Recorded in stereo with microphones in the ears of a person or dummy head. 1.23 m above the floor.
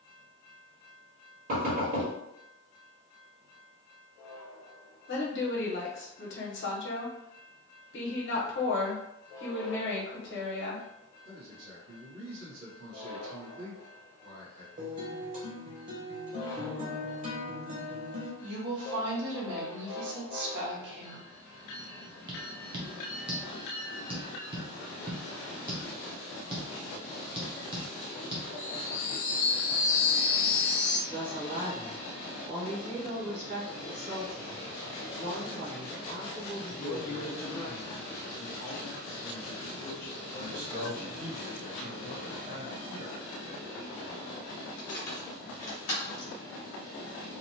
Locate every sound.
1.5 s knocking: 45° right (ahead or behind), 1.3 m
5.1 s a woman speaking: 60° left (ahead or behind), 1.0 m
11.2 s a man speaking: 80° right, 1.4 m
14.8 s a guitar: 45° right (ahead or behind), 0.8 m
18.4 s a woman speaking: 60° right (ahead or behind), 1.3 m
22.3 s tapping: 20° right (ahead or behind), 0.5 m
28.6 s a chime: 55° left (ahead or behind), 1.0 m
31.1 s a woman speaking: 40° right (ahead or behind), 0.7 m
36.7 s a man speaking: 45° left (ahead or behind), 0.6 m
40.4 s a man speaking: 65° right (ahead or behind), 1.5 m
44.8 s keys jangling: 40° left (ahead or behind), 0.9 m